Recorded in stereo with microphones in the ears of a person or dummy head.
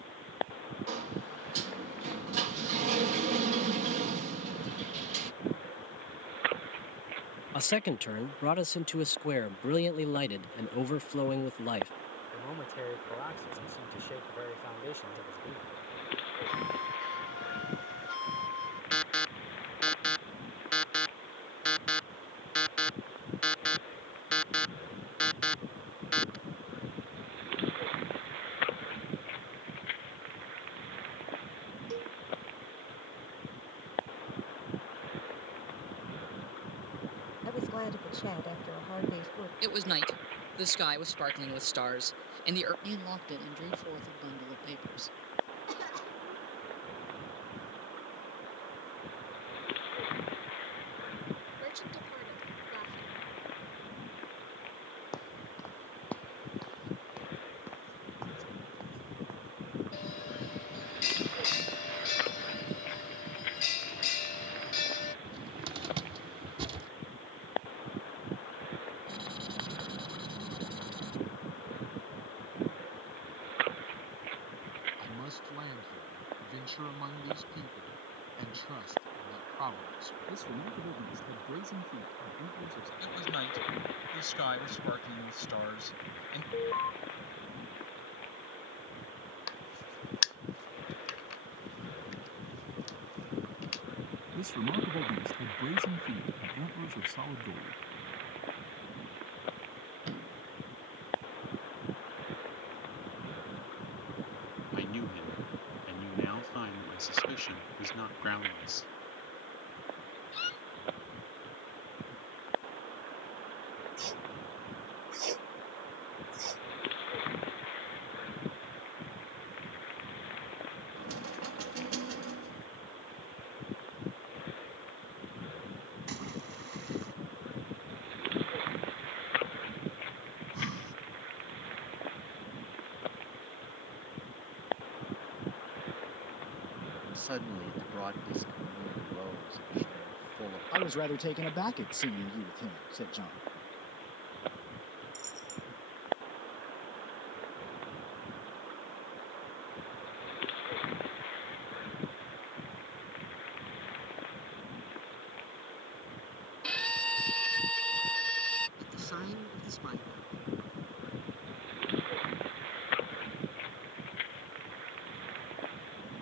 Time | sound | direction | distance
0.9 | a sliding door | 40° right (ahead or behind) | ?
7.5 | a man speaking | 35° left (ahead or behind) | ?
12.3 | a man speaking | 10° left (ahead or behind) | ?
16.5 | a flute | 85° left | ?
18.9 | an alarm | 10° left (ahead or behind) | ?
31.9 | a cowbell | 65° right (ahead or behind) | ?
37.5 | a woman speaking | 20° left (ahead or behind) | ?
39.6 | a man speaking | 50° right (ahead or behind) | ?
42.8 | a woman speaking | 45° right (ahead or behind) | ?
45.7 | a cough | 85° right | ?
51.5 | a woman speaking | 70° right (ahead or behind) | ?
55.1 | footsteps | 20° left (ahead or behind) | ?
59.9 | a bell | 50° left (ahead or behind) | ?
65.2 | a cupboard door | 30° right (ahead or behind) | ?
69.1 | writing | 25° right (ahead or behind) | ?
75.0 | a man speaking | 30° right (ahead or behind) | ?
80.3 | a man speaking | 80° right | ?
83.0 | a man speaking | 85° left | ?
86.5 | an alarm | 30° left (ahead or behind) | ?
89.5 | a crack | 85° left | ?
94.3 | a man speaking | 45° right (ahead or behind) | ?
100.1 | a thud | 45° right (ahead or behind) | ?
104.7 | a man speaking | 80° left | ?
110.3 | a squeak | 40° left (ahead or behind) | ?
114.0 | tape being pulled | 65° right (ahead or behind) | ?
121.0 | knocking | 75° right (ahead or behind) | ?
126.1 | a splash | 60° right (ahead or behind) | ?
130.4 | breathing | 90° right | ?
137.2 | a man speaking | 10° right (ahead or behind) | ?
140.7 | a man speaking | 20° left (ahead or behind) | ?
145.1 | a dropped coin | 20° right (ahead or behind) | ?
156.6 | a violin | 5° left (ahead or behind) | ?
158.8 | a man speaking | 90° right | ?